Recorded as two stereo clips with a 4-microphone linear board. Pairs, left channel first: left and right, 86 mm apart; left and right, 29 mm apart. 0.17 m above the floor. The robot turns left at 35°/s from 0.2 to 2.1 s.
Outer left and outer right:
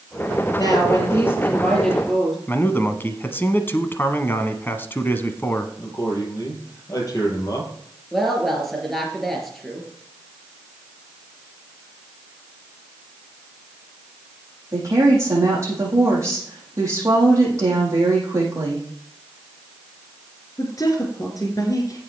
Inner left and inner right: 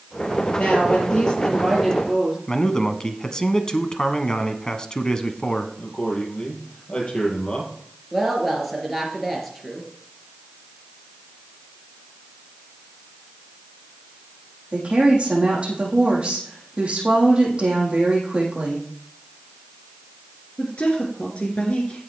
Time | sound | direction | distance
0.6 | a woman speaking | 50° left | 4.5 m
2.5 | a man speaking | 25° left (ahead or behind) | 1.1 m
5.8 | a man speaking | 45° left (ahead or behind) | 4 m
8.1 | a woman speaking | centre (ahead or behind) | 3.5 m
14.7 | a woman speaking | 35° right (ahead or behind) | 6.5 m
20.6 | a woman speaking | 40° left (ahead or behind) | 2.5 m